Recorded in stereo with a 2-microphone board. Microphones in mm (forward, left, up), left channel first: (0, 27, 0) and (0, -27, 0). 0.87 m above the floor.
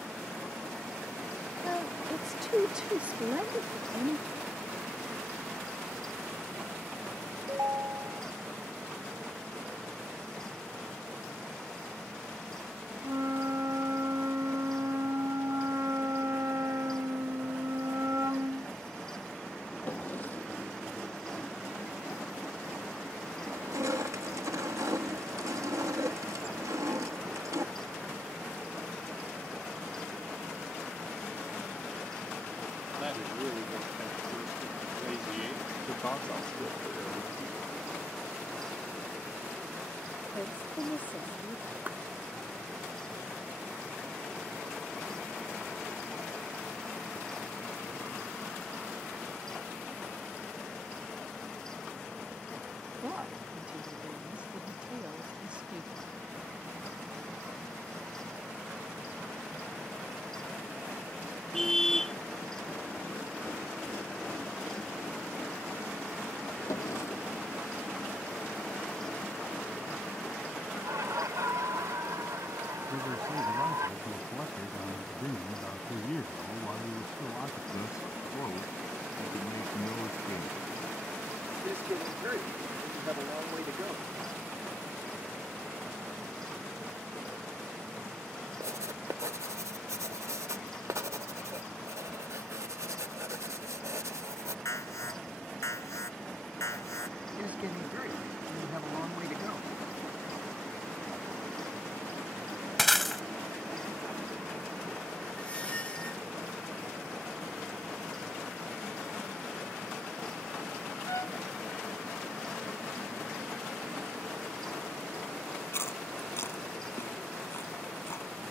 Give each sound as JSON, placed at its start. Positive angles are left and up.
{"t": 1.6, "sound": "a woman speaking", "side_deg": 30}
{"t": 7.5, "sound": "a ringtone", "side_deg": -80}
{"t": 13.0, "sound": "a flute", "side_deg": -55}
{"t": 19.8, "sound": "a drawer", "side_deg": 30}
{"t": 23.5, "sound": "crushing", "side_deg": -80}
{"t": 33.0, "sound": "a man speaking", "side_deg": -10}
{"t": 35.9, "sound": "a man speaking", "side_deg": 25}
{"t": 40.3, "sound": "a woman speaking", "side_deg": 35}
{"t": 41.9, "sound": "a clap", "side_deg": -35}
{"t": 53.0, "sound": "a woman speaking", "side_deg": -20}
{"t": 61.5, "sound": "a car horn", "side_deg": 10}
{"t": 66.7, "sound": "a drawer", "side_deg": 70}
{"t": 70.7, "sound": "laughter", "side_deg": -75}
{"t": 72.9, "sound": "a man speaking", "side_deg": 15}
{"t": 77.7, "sound": "a man speaking", "side_deg": 80}
{"t": 81.6, "sound": "a man speaking", "side_deg": -50}
{"t": 88.6, "sound": "writing", "side_deg": -65}
{"t": 94.7, "sound": "an alarm", "side_deg": 70}
{"t": 97.4, "sound": "a man speaking", "side_deg": -30}
{"t": 102.8, "sound": "breaking glass", "side_deg": 0}
{"t": 105.4, "sound": "a squeak", "side_deg": 25}
{"t": 111.1, "sound": "a trumpet", "side_deg": 85}
{"t": 115.7, "sound": "chewing", "side_deg": 50}